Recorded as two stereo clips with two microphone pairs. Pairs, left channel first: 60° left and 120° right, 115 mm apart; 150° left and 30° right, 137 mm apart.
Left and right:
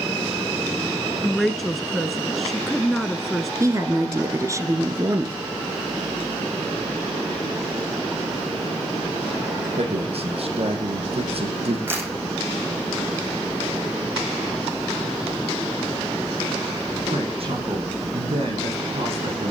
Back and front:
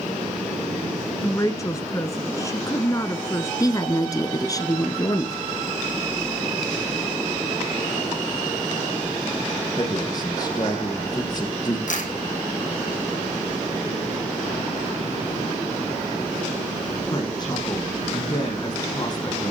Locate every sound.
1.2 s a woman speaking: 150° left, 1.1 m
3.6 s a woman speaking: 165° right, 1.6 m
9.8 s a man speaking: 150° right, 4 m
11.9 s a camera shutter: 170° left, 6 m
17.1 s a woman speaking: 150° right, 5.5 m